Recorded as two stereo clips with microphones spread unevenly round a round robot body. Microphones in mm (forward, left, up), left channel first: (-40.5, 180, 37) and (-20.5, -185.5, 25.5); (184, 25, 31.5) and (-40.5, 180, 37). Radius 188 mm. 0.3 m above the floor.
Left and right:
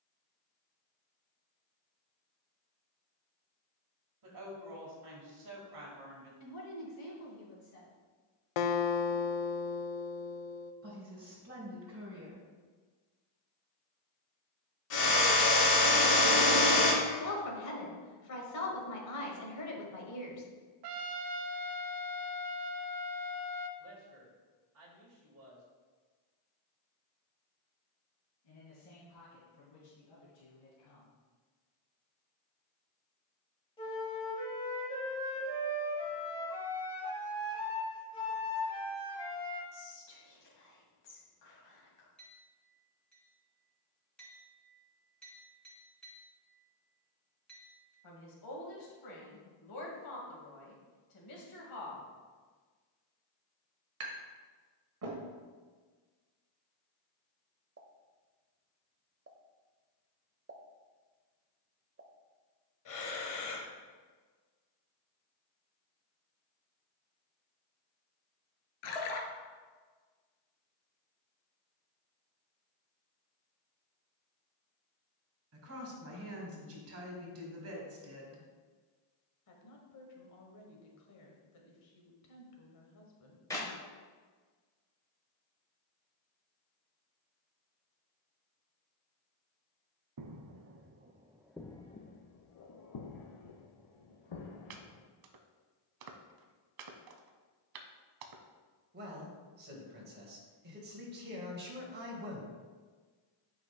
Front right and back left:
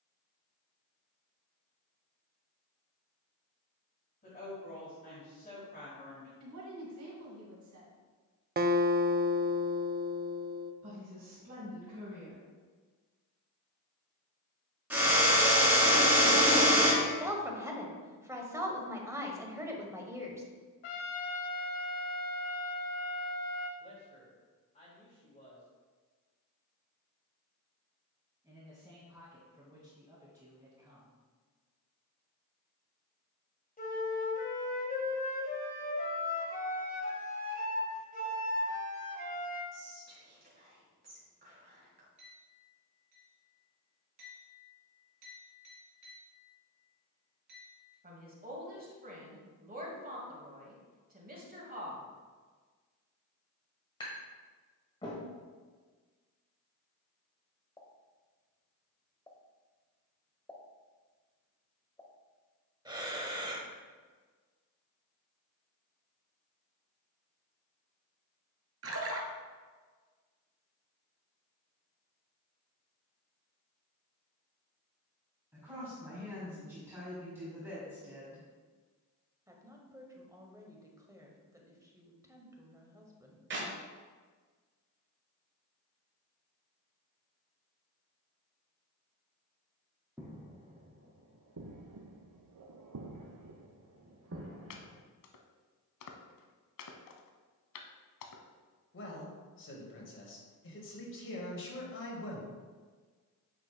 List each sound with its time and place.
4.2 s a woman speaking: 95° right, 1.7 m
6.4 s a woman speaking: 135° left, 2.5 m
8.6 s a guitar: 85° left, 0.5 m
10.8 s a woman speaking: 150° right, 2.5 m
14.9 s a drill: 60° left, 3 m
17.0 s a woman speaking: 70° left, 1.6 m
20.8 s a trumpet: 75° right, 0.5 m
23.8 s a man speaking: 95° right, 1.9 m
28.4 s a man speaking: 65° left, 3 m
33.8 s a flute: 15° left, 1.6 m
39.7 s whispering: 95° left, 2.5 m
42.2 s a clink: straight behind, 2.5 m
48.0 s a woman speaking: 95° left, 2 m
54.0 s tapping: 100° right, 1.5 m
57.8 s a pop: 100° right, 0.7 m
62.9 s breathing: 70° left, 1.3 m
68.8 s a splash: 105° left, 1.3 m
75.5 s a woman speaking: 130° right, 2.0 m
79.5 s a woman speaking: 70° left, 1.5 m
83.5 s a clap: 175° left, 1.3 m
90.2 s footsteps: 130° right, 1.1 m; by 95.0 s 105° left, 2 m
94.7 s chopping: 50° right, 0.7 m
98.9 s a man speaking: 35° right, 1.9 m